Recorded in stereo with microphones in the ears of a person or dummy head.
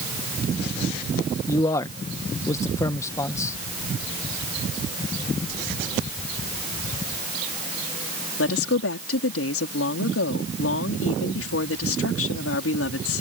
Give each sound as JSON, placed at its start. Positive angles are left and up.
{"t": 1.5, "sound": "a man speaking", "side_deg": 15}
{"t": 8.4, "sound": "a woman speaking", "side_deg": 80}